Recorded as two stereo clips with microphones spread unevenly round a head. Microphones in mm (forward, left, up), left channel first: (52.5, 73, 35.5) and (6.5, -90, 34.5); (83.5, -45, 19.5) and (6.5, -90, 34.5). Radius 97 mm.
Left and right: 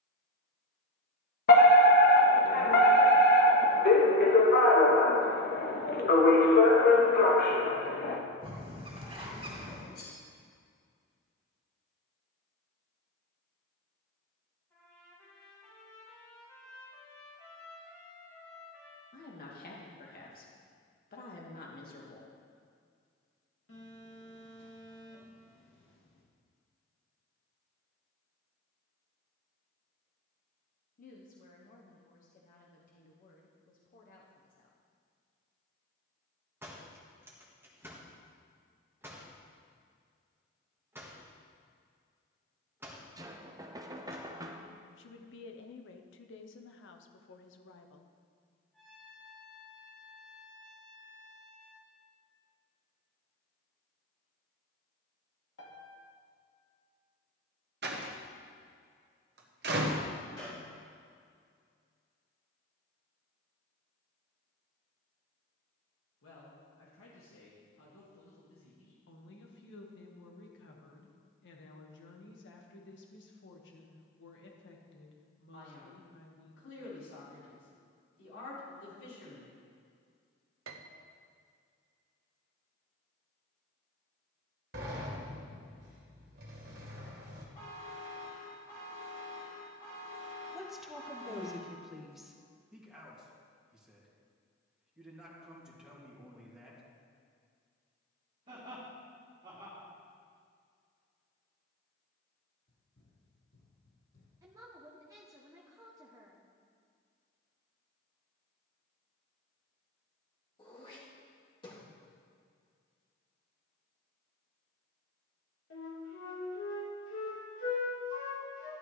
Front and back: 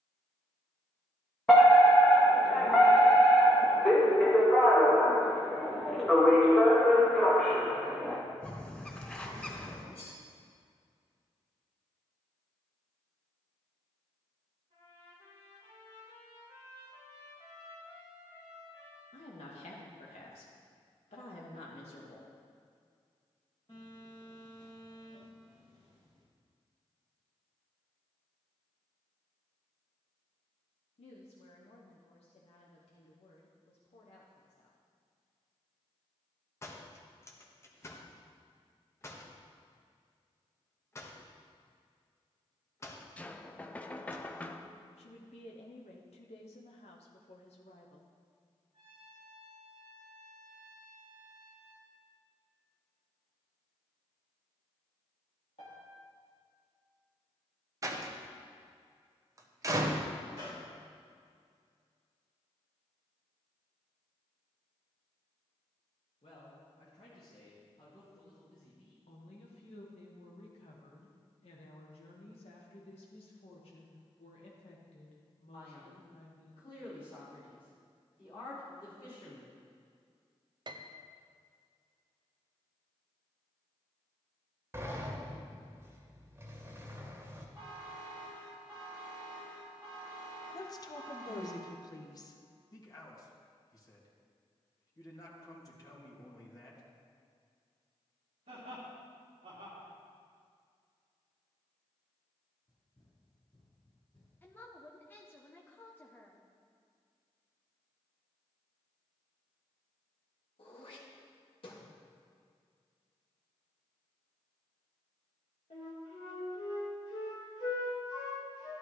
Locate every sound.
1.5 s a fire alarm: 110° left, 1.3 m
8.4 s a bird: 50° right, 3.5 m
9.9 s cutlery clinking: 40° left, 4.5 m
14.7 s a trumpet: 155° left, 4.5 m
19.1 s a woman speaking: 40° left, 2.5 m
23.7 s a phone buzzing: 100° left, 2.5 m
31.0 s a woman speaking: 35° left, 1.1 m
36.6 s a door slam: 30° right, 1.4 m
43.2 s knocking: 50° right, 0.6 m
45.0 s a woman speaking: 70° left, 0.8 m
48.7 s a trumpet: 165° left, 4 m
55.6 s a piano: 85° left, 1.8 m
57.8 s a door slam: 120° right, 1.0 m
60.4 s a gunshot: 145° left, 4 m
66.2 s a man speaking: 85° left, 2 m
69.1 s a woman speaking: 60° left, 1.7 m
75.5 s a man speaking: 85° left, 4.5 m
80.7 s a piano: 115° right, 0.7 m
84.7 s a sliding door: 110° right, 2 m
87.5 s a buzzer: 135° left, 4 m
90.5 s a woman speaking: 15° right, 1.1 m
92.7 s a man speaking: 20° right, 2.5 m
98.5 s laughter: 175° right, 3 m
102.7 s running footsteps: 95° left, 3 m; by 104.3 s 90° left, 4 m
104.4 s a woman speaking: 40° right, 0.9 m
110.6 s throat clearing: 15° left, 2.0 m
115.7 s a flute: 65° left, 3.5 m